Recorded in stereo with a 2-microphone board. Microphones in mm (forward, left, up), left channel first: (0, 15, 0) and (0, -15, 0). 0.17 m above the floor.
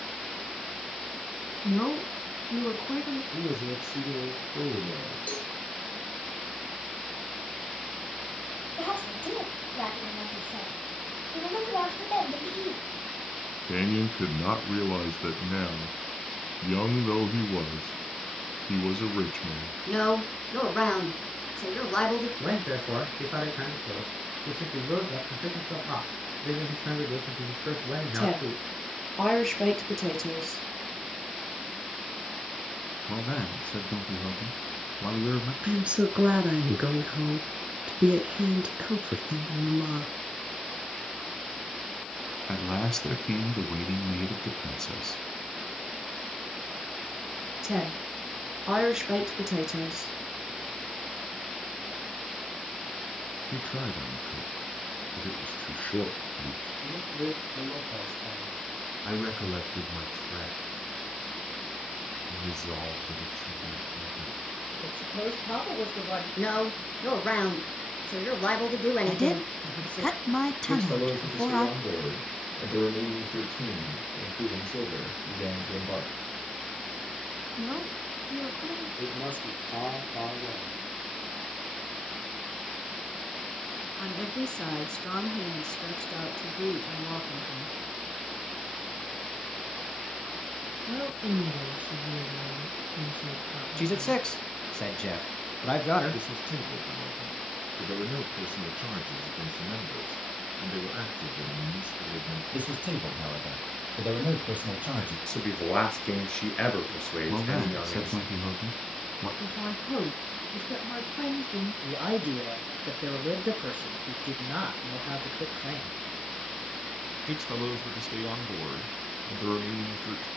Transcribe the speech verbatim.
No, you were quicker. You was exceedingly clean. Perhaps I did, Ragnar Monkey said. We will look around for them to eat. Banyan could not realize that now, young though he was, he was a rich man. No, go around, so you're liable to... When, therefore, he thought it time to close, he simply rose up and took himself off, leaving his congregation to his first wedding house food. Irish baked potatoes. Well then, said Don Quixote, while we were... I am so glad I am going home, to be at hand to comfort him and Mamma. At last there came the waiting maid of the princess. ten. Irish baked potatoes. He tried on the coat, but it was too short to be. I recollected my threat and resolved that it should be complete. But suppose Papa was the one. No, go around, so you're liable to do anything. I did cut my tongue out before I... on board, and the remaining thirteen, including Silver, began to embark. No, you were quicker. It must be far, far away. On every side, strong hands stretched out to greet and welcome him. Well, anyway, she's at six, said Jeff. But I've got her. This was tabled, however, for there were no personal charges against the members, and they were active in a municipal administration. This was tabled, however, for there were no personal charges. This will be the last game she ever persuades well, any young said Don Quixote. What? What I hope is that my friends will... The idea that there lived a person who did not know how to cook clam. Six fellows were to stay on board, and the remaining thirteen...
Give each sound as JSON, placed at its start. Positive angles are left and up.
{"t": 1.6, "sound": "a woman speaking", "side_deg": 30, "distance_m": 1.7}
{"t": 3.3, "sound": "a man speaking", "side_deg": -25, "distance_m": 2.5}
{"t": 5.3, "sound": "a cowbell", "side_deg": 45, "distance_m": 4.0}
{"t": 8.8, "sound": "a woman speaking", "side_deg": 45, "distance_m": 6.0}
{"t": 13.7, "sound": "a man speaking", "side_deg": 25, "distance_m": 1.2}
{"t": 19.9, "sound": "a woman speaking", "side_deg": 25, "distance_m": 2.5}
{"t": 22.4, "sound": "a man speaking", "side_deg": -30, "distance_m": 2.5}
{"t": 28.1, "sound": "a woman speaking", "side_deg": 5, "distance_m": 3.0}
{"t": 33.1, "sound": "a man speaking", "side_deg": 40, "distance_m": 1.5}
{"t": 35.6, "sound": "a woman speaking", "side_deg": -40, "distance_m": 1.6}
{"t": 42.5, "sound": "a man speaking", "side_deg": 15, "distance_m": 1.5}
{"t": 47.6, "sound": "a woman speaking", "side_deg": -15, "distance_m": 2.5}
{"t": 53.5, "sound": "a man speaking", "side_deg": 50, "distance_m": 2.5}
{"t": 56.8, "sound": "a man speaking", "side_deg": 20, "distance_m": 5.5}
{"t": 59.0, "sound": "a man speaking", "side_deg": 20, "distance_m": 2.5}
{"t": 64.8, "sound": "a woman speaking", "side_deg": 45, "distance_m": 3.5}
{"t": 66.4, "sound": "a woman speaking", "side_deg": 40, "distance_m": 2.0}
{"t": 69.1, "sound": "a woman speaking", "side_deg": 20, "distance_m": 1.1}
{"t": 70.7, "sound": "a man speaking", "side_deg": 30, "distance_m": 3.0}
{"t": 77.6, "sound": "a woman speaking", "side_deg": -25, "distance_m": 1.0}
{"t": 79.0, "sound": "a man speaking", "side_deg": 65, "distance_m": 3.5}
{"t": 84.0, "sound": "a woman speaking", "side_deg": 25, "distance_m": 1.6}
{"t": 90.9, "sound": "a woman speaking", "side_deg": -55, "distance_m": 2.5}
{"t": 93.8, "sound": "a man speaking", "side_deg": 25, "distance_m": 1.2}
{"t": 96.1, "sound": "a man speaking", "side_deg": -45, "distance_m": 2.0}
{"t": 102.5, "sound": "a man speaking", "side_deg": -50, "distance_m": 4.0}
{"t": 105.3, "sound": "a man speaking", "side_deg": 30, "distance_m": 2.5}
{"t": 107.3, "sound": "a man speaking", "side_deg": -5, "distance_m": 1.5}
{"t": 109.4, "sound": "a woman speaking", "side_deg": 45, "distance_m": 2.0}
{"t": 111.8, "sound": "a man speaking", "side_deg": -50, "distance_m": 2.5}
{"t": 117.3, "sound": "a man speaking", "side_deg": -20, "distance_m": 1.0}